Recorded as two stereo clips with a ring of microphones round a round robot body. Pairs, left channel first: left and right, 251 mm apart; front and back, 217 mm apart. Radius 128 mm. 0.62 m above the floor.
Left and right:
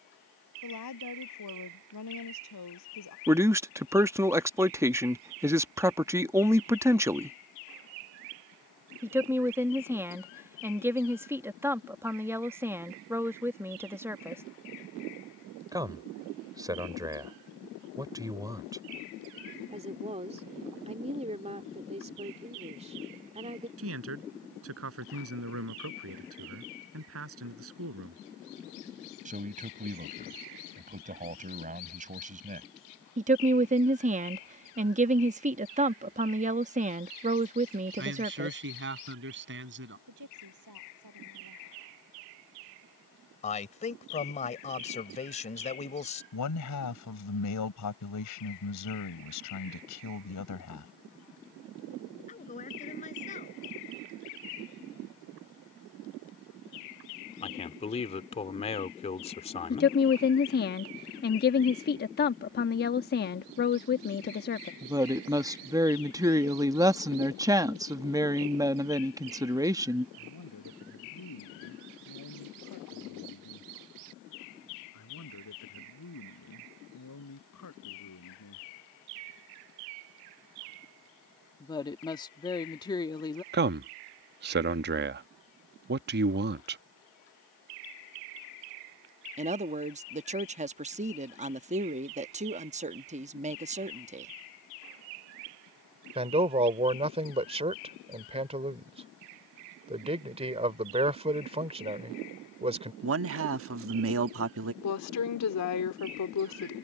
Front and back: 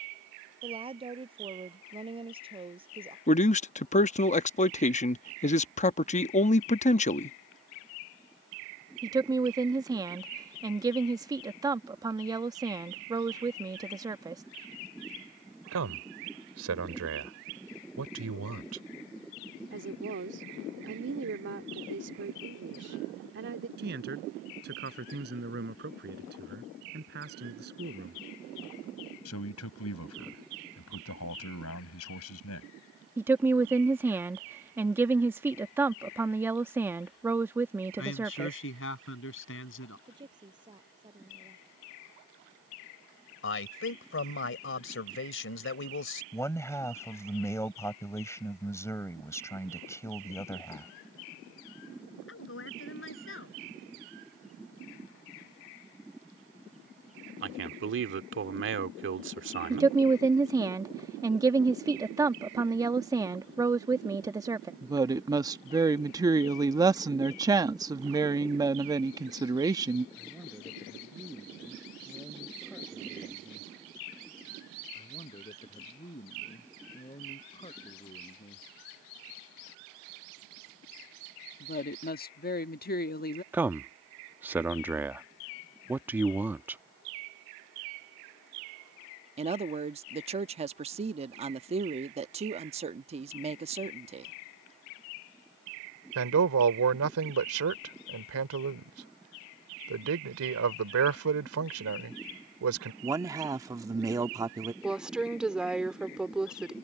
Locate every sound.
0.6 s a woman speaking: 115° left
3.3 s a man speaking: 20° right
9.0 s a woman speaking: 150° right
15.7 s a man speaking: 165° right
19.7 s a woman speaking: 150° right
23.8 s a man speaking: 125° right
29.2 s a man speaking: 30° right
33.2 s a woman speaking: 110° right
38.0 s a man speaking: 45° right
40.1 s a woman speaking: 105° right
43.4 s a man speaking: 25° left
46.3 s a man speaking: 75° left
52.3 s a woman speaking: 25° left
57.4 s a man speaking: 155° left
59.7 s a woman speaking: 115° left
64.8 s a woman speaking: 140° right
70.2 s a man speaking: 95° left
74.9 s a man speaking: 65° left
81.6 s a woman speaking: 20° left
83.5 s a man speaking: 105° right
89.4 s a woman speaking: 135° right
96.2 s a man speaking: 155° right
103.0 s a man speaking: 105° right
104.8 s a woman speaking: 95° left